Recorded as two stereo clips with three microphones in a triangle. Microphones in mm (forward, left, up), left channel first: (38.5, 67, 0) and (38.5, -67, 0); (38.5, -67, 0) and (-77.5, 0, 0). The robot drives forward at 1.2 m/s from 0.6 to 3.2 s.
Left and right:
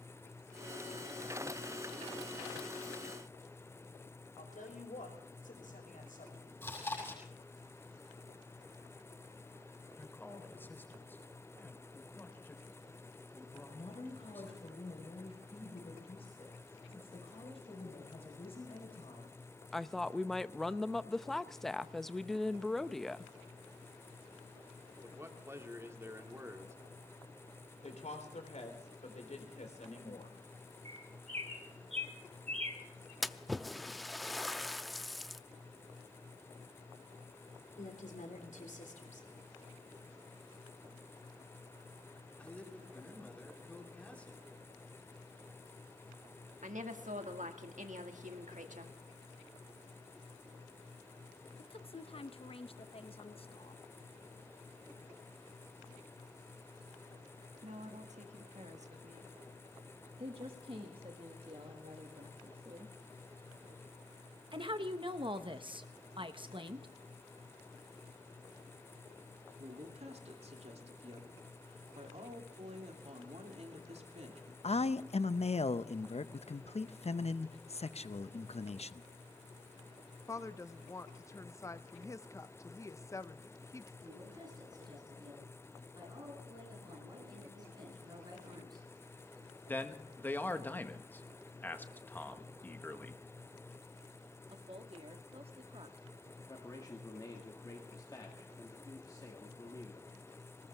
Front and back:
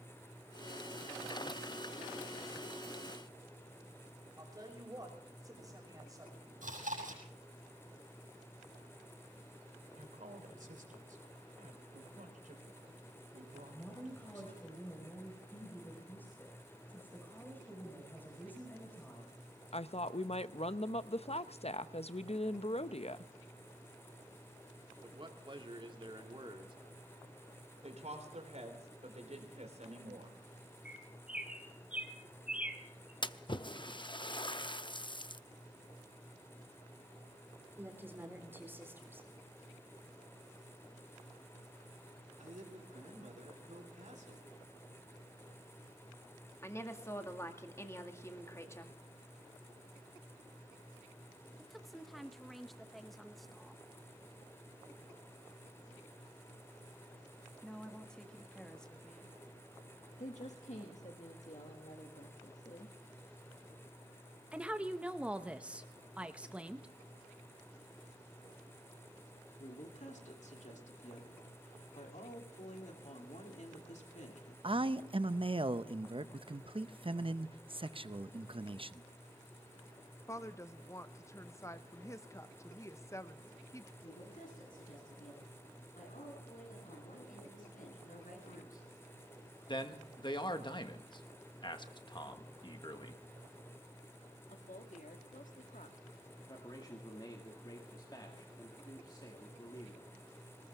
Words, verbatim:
I'll tell you what, consider sending out someone. You called assistance, and for what different? Not only college for women, very few people use it. It's the college for women has arisen at a time. I thought we might run them up the Flagstaff as we did in Barodia. But what pleasure is there in words? They tossed their heads, but they didn't hiss anymore. He left his mother and two sisters. I lived with grandmother at Cove Castle. I never saw the like in any other human creature. It took some time to arrange the things on the stall. No, I won't take you to Paris with me. They just came, said Nancy Ellen rather breathlessly. And how do you know all this? I exclaimed. We will test it, suggested the other, by all pulling upon one end of this pin. I am a male invert with complete feminine sexual inclination. Father doesn't want to turn aside from his cup till he is seventy. He will test it, suggested the other, by all pulling upon one end of this pin or by through. Then they are diamonds? Asked Tom eagerly. A full beard, closely cropped. Preparations were made with great dispatch, and the sails were ready.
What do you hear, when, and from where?
4.4 s a woman speaking: 85° left, 6 m
6.6 s chewing: 160° left, 7.5 m
10.0 s a woman speaking: 165° left, 3 m
13.7 s a woman speaking: 45° left, 5 m
19.7 s a woman speaking: 5° left, 0.7 m
25.0 s a man speaking: 160° right, 2.5 m
27.8 s a woman speaking: 120° left, 4 m
30.9 s a bird: 130° right, 5 m
33.2 s a splash: straight ahead, 0.5 m
37.8 s a woman speaking: 75° left, 3.5 m
42.4 s a man speaking: 170° left, 3.5 m
46.6 s a woman speaking: 100° right, 2 m
51.6 s a woman speaking: 60° left, 0.9 m
57.6 s a woman speaking: 115° right, 1.4 m
60.2 s a woman speaking: 50° right, 1.9 m
64.5 s a woman speaking: 130° right, 1.0 m
69.6 s a woman speaking: 55° right, 3 m
74.6 s a man speaking: 115° left, 0.7 m
80.3 s a woman speaking: 30° left, 0.7 m
84.0 s a woman speaking: 30° right, 10 m
89.7 s a man speaking: 15° left, 1.4 m
94.5 s a woman speaking: 45° right, 1.7 m
96.4 s a man speaking: 30° left, 2 m